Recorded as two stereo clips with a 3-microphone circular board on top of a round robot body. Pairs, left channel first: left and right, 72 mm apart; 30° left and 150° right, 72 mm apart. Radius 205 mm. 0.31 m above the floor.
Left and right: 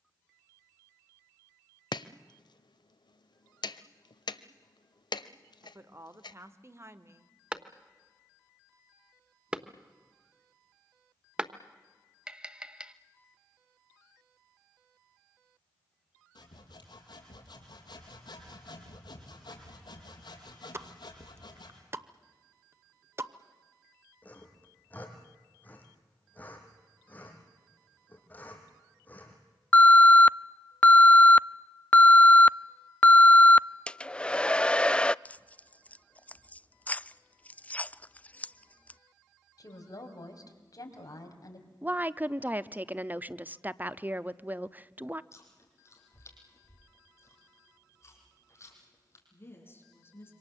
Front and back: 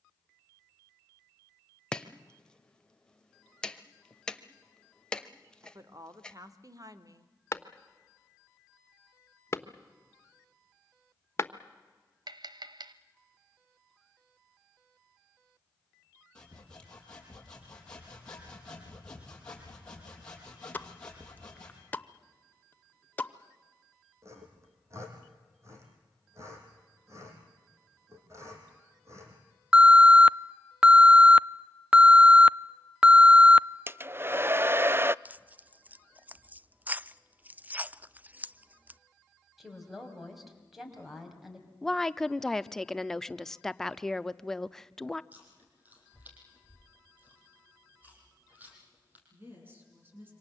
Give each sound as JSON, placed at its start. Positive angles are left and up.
{"t": 1.9, "sound": "chopping", "azimuth_deg": 110, "distance_m": 0.7}
{"t": 5.6, "sound": "a woman speaking", "azimuth_deg": -135, "distance_m": 1.5}
{"t": 7.5, "sound": "a clap", "azimuth_deg": -15, "distance_m": 1.3}
{"t": 12.3, "sound": "tapping", "azimuth_deg": -165, "distance_m": 0.9}
{"t": 16.4, "sound": "sawing", "azimuth_deg": 105, "distance_m": 5.0}
{"t": 20.7, "sound": "a pop", "azimuth_deg": -35, "distance_m": 0.8}
{"t": 24.2, "sound": "sawing", "azimuth_deg": 160, "distance_m": 4.0}
{"t": 29.7, "sound": "an alarm", "azimuth_deg": 140, "distance_m": 0.5}
{"t": 33.9, "sound": "a hair dryer", "azimuth_deg": 165, "distance_m": 0.5}
{"t": 35.2, "sound": "tearing paper", "azimuth_deg": 155, "distance_m": 0.6}
{"t": 39.6, "sound": "a woman speaking", "azimuth_deg": 120, "distance_m": 4.0}
{"t": 41.8, "sound": "a woman speaking", "azimuth_deg": -50, "distance_m": 0.9}
{"t": 45.3, "sound": "chewing", "azimuth_deg": 140, "distance_m": 4.5}
{"t": 49.3, "sound": "a woman speaking", "azimuth_deg": 150, "distance_m": 6.0}